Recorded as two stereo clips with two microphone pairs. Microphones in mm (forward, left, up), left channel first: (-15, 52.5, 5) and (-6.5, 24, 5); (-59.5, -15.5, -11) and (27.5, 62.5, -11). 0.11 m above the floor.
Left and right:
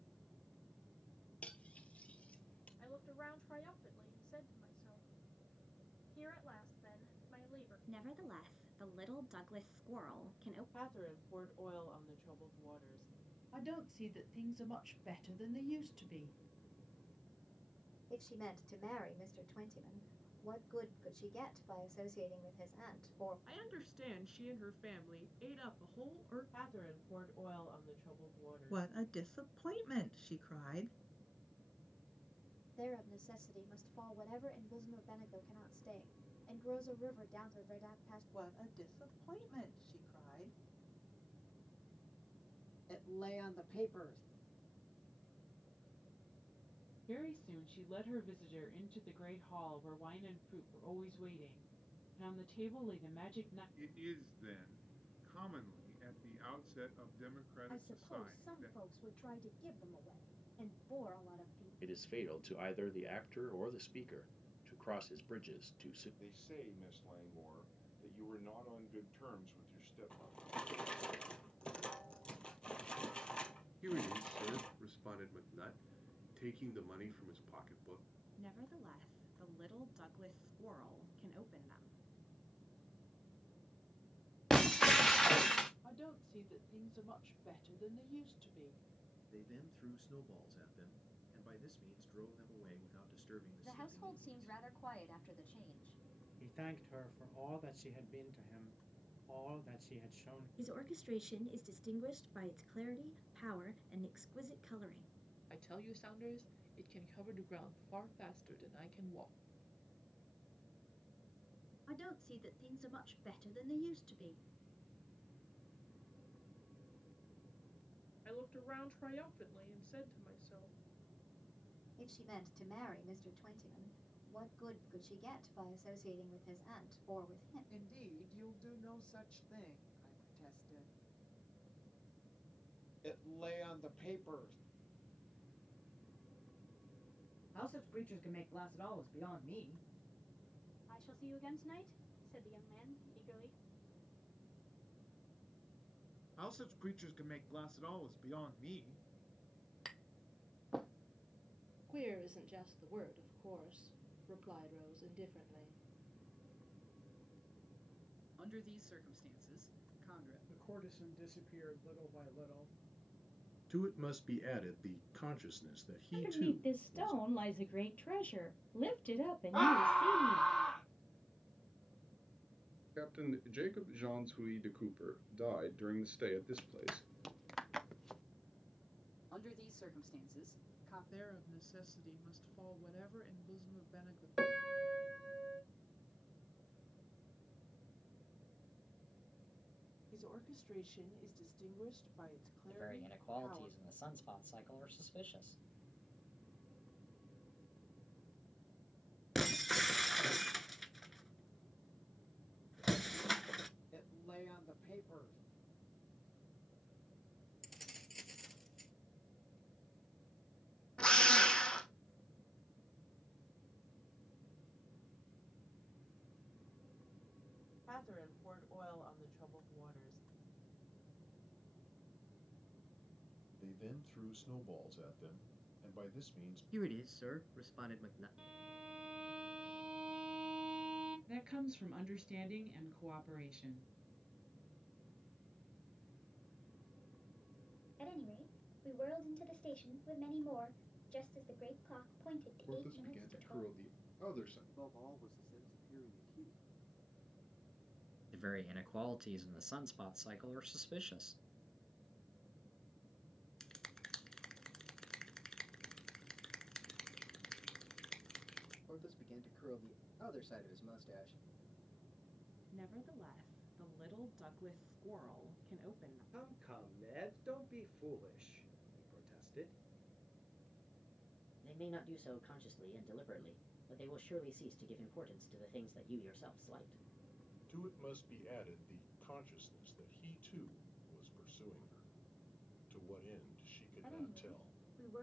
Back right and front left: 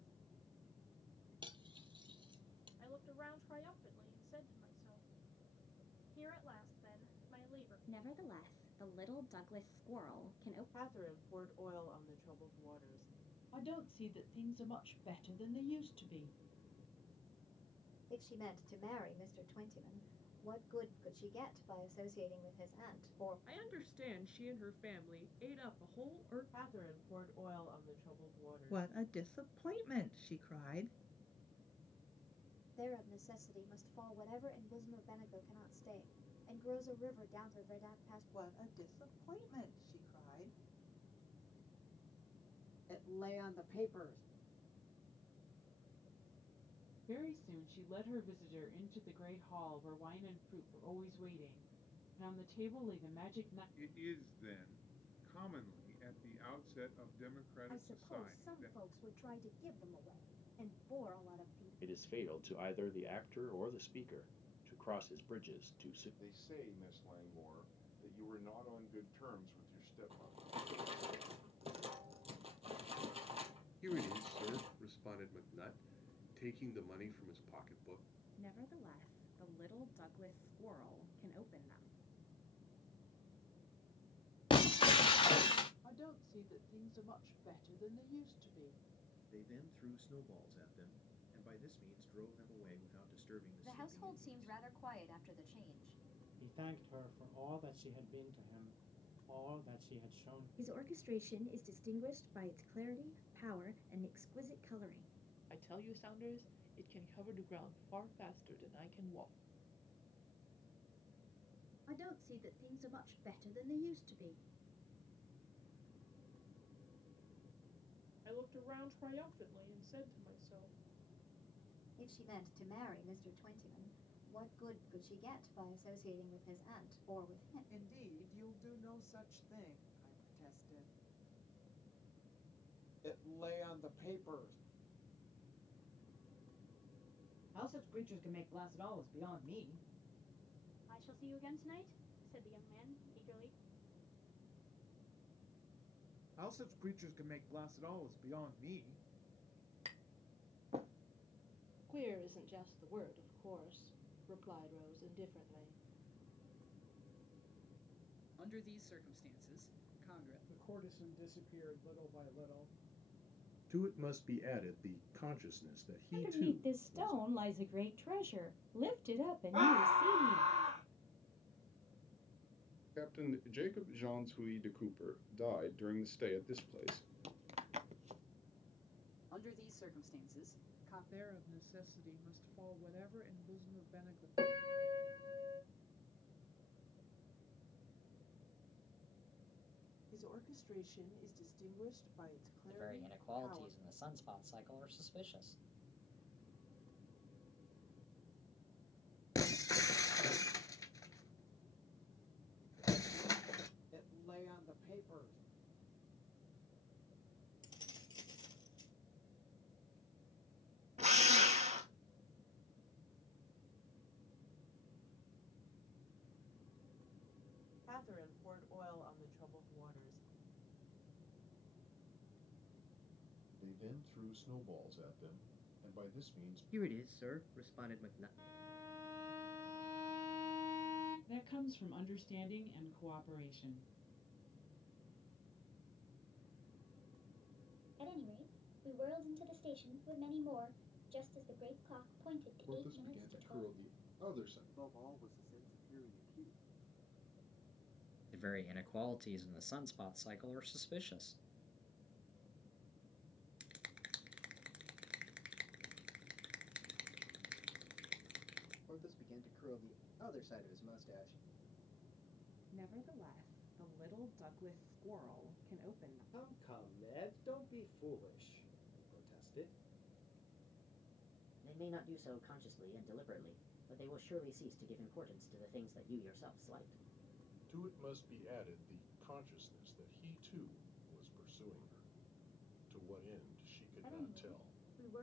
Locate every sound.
1.4 s cutlery clinking: 80° left, 1.6 m
2.8 s a woman speaking: 160° left, 4.5 m
7.9 s a woman speaking: 135° right, 1.4 m
10.7 s a woman speaking: 155° left, 5 m
13.5 s a woman speaking: 155° right, 2.5 m
18.1 s a woman speaking: 170° left, 5.5 m
23.5 s a woman speaking: 20° right, 1.3 m
26.5 s a woman speaking: 150° left, 3.5 m
28.7 s a woman speaking: 150° left, 1.2 m
32.8 s a woman speaking: 160° left, 5.5 m
38.3 s a woman speaking: 165° left, 4 m
42.9 s a woman speaking: 150° left, 4.5 m
47.1 s a woman speaking: 155° left, 3 m
53.8 s a man speaking: 80° right, 1.4 m
57.7 s a woman speaking: 155° left, 4.5 m
61.8 s a man speaking: 155° left, 2 m
66.2 s a man speaking: 170° left, 3.5 m
70.1 s a drawer: 60° left, 2 m
73.8 s a man speaking: 50° right, 1.8 m
78.4 s a woman speaking: 110° right, 1.3 m
84.5 s breaking glass: straight behind, 1.9 m
85.8 s a woman speaking: 170° left, 3.5 m
89.3 s a man speaking: 160° left, 1.6 m
93.6 s a woman speaking: 140° left, 5.5 m
96.4 s a man speaking: 20° left, 2 m
100.6 s a woman speaking: 5° right, 1.2 m
105.5 s a woman speaking: 155° left, 1.8 m
111.9 s a woman speaking: 70° left, 1.8 m
118.2 s a woman speaking: 95° left, 2.5 m
122.0 s a woman speaking: straight behind, 5.5 m
127.7 s a woman speaking: 155° left, 4.5 m
133.0 s a woman speaking: 160° left, 2.5 m
137.5 s a man speaking: 115° left, 2.5 m
140.9 s a woman speaking: 170° left, 5 m
146.4 s a man speaking: 70° left, 1.5 m
149.8 s tapping: 30° left, 1.1 m
151.9 s a woman speaking: 30° right, 2 m
158.4 s a man speaking: 50° right, 1.6 m
160.5 s a man speaking: 175° left, 1.6 m
163.7 s a man speaking: 5° left, 1.2 m
166.1 s a woman speaking: 110° left, 3 m
169.5 s a scream: 35° left, 3.5 m
173.0 s a man speaking: 60° right, 1.5 m
176.5 s footsteps: 15° left, 2 m; by 178.2 s 40° left, 0.9 m
179.3 s a man speaking: 165° left, 5 m
181.1 s a woman speaking: 80° left, 1.1 m
184.4 s a piano: 15° left, 1.4 m
190.1 s a woman speaking: 170° left, 4.5 m
192.7 s a man speaking: 125° left, 4 m
199.3 s breaking glass: 175° right, 0.8 m
203.9 s a woman speaking: 145° left, 3.5 m
207.6 s keys jangling: straight behind, 1.6 m
211.0 s a drill: 55° left, 2.5 m
217.9 s a woman speaking: 170° left, 6 m
223.6 s a man speaking: 25° left, 3 m
226.7 s a man speaking: 10° right, 1.1 m
228.4 s a violin: 20° right, 1.2 m
231.3 s a woman speaking: 125° right, 1.7 m
238.0 s a woman speaking: 65° left, 3 m
242.7 s a man speaking: 75° left, 2.5 m
244.7 s a man speaking: 150° left, 5 m
248.3 s a man speaking: 60° right, 1.2 m
253.6 s a finger snap: 110° left, 0.9 m
258.9 s a man speaking: 165° left, 3.5 m
262.7 s a woman speaking: straight ahead, 1.5 m
266.3 s a man speaking: 135° right, 1.5 m
271.6 s a man speaking: 155° left, 3 m
277.7 s a man speaking: 115° left, 3.5 m
284.0 s a woman speaking: 170° left, 5 m